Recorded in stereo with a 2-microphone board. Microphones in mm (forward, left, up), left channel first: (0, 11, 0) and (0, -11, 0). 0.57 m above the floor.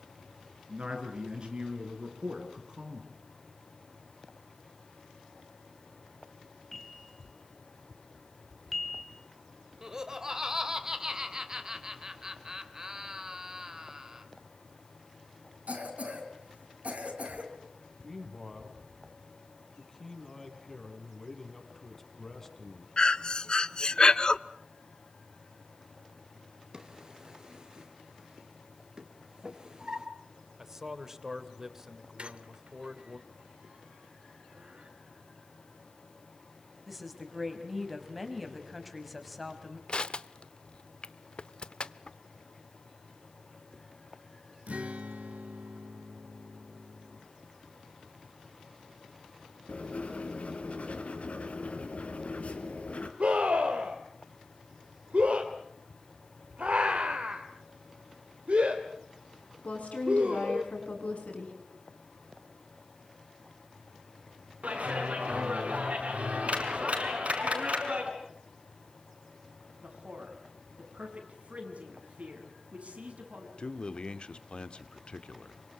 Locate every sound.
0.7 s a man speaking: 40° right (ahead or behind), 7 m; by 3.1 s 30° right (ahead or behind), 5.5 m
6.7 s a bell: 5° right (ahead or behind), 2.5 m
9.8 s laughter: 30° right (ahead or behind), 2.5 m
15.7 s a cough: 65° right (ahead or behind), 5.5 m
18.0 s a man speaking: 10° left (ahead or behind), 5 m
23.0 s breathing: 35° left (ahead or behind), 0.7 m
26.7 s a drawer: 40° right (ahead or behind), 3 m
30.6 s a man speaking: 20° right (ahead or behind), 2.5 m
32.2 s a squeak: 50° right (ahead or behind), 1.2 m
36.9 s a woman speaking: 5° right (ahead or behind), 4 m
39.9 s crushing: 55° left (ahead or behind), 0.8 m
44.7 s a guitar: 80° right, 2.5 m
49.7 s writing: 60° left (ahead or behind), 2.5 m
53.2 s a scream: 65° right (ahead or behind), 2.5 m
59.6 s a woman speaking: 75° left (ahead or behind), 7 m
64.6 s a clap: 65° right (ahead or behind), 6 m
69.8 s a man speaking: 60° right (ahead or behind), 6 m
73.6 s a man speaking: 50° left (ahead or behind), 1.6 m